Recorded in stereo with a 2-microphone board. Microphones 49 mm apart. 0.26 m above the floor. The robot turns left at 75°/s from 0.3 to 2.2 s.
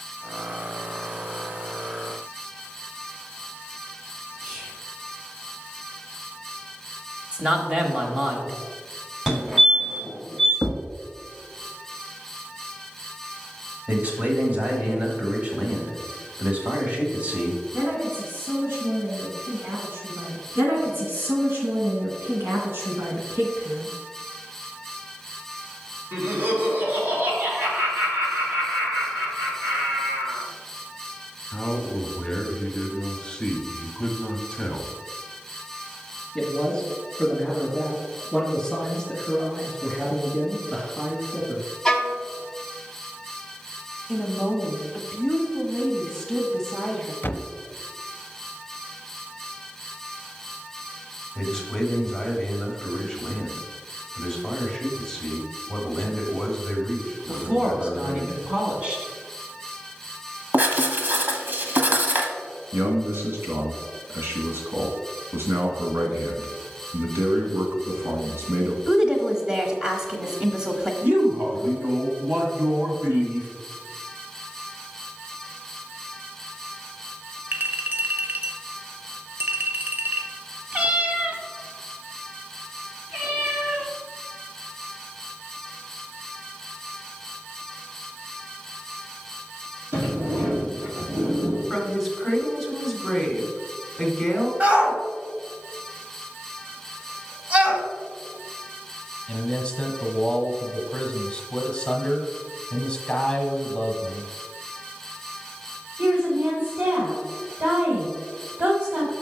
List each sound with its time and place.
4.4 s whispering: 20° right (ahead or behind), 1.4 m
7.3 s a man speaking: 20° right (ahead or behind), 1.0 m
9.3 s a fire alarm: 15° right (ahead or behind), 2 m
10.6 s a thud: 30° right (ahead or behind), 1.0 m
13.9 s a man speaking: 35° right (ahead or behind), 1.9 m
17.7 s a woman speaking: 60° right (ahead or behind), 2.5 m
20.6 s a woman speaking: 55° right (ahead or behind), 2.5 m
26.1 s laughter: 55° right (ahead or behind), 3 m
31.5 s a man speaking: 20° left (ahead or behind), 1.2 m
36.4 s a man speaking: 10° left (ahead or behind), 2.5 m
41.9 s a violin: 10° left (ahead or behind), 0.9 m
44.1 s a woman speaking: 5° left (ahead or behind), 1.7 m
47.2 s a thud: 45° left (ahead or behind), 0.7 m
51.4 s a man speaking: 5° left (ahead or behind), 1.6 m
57.3 s a woman speaking: 25° right (ahead or behind), 1.6 m
60.5 s writing: 45° right (ahead or behind), 1.0 m
62.7 s a man speaking: 60° right (ahead or behind), 2 m
68.9 s a woman speaking: 20° right (ahead or behind), 1.1 m
71.0 s a man speaking: 45° right (ahead or behind), 1.9 m
77.5 s a clink: 50° right (ahead or behind), 1.0 m
80.7 s a cat meowing: 25° right (ahead or behind), 0.9 m
83.1 s a cat meowing: 35° right (ahead or behind), 3 m
89.9 s a sliding door: 65° right (ahead or behind), 3 m
91.7 s a woman speaking: centre (ahead or behind), 1.2 m
94.6 s a shout: 30° right (ahead or behind), 1.4 m
99.3 s a man speaking: 25° left (ahead or behind), 1.1 m
106.0 s a woman speaking: 45° right (ahead or behind), 1.4 m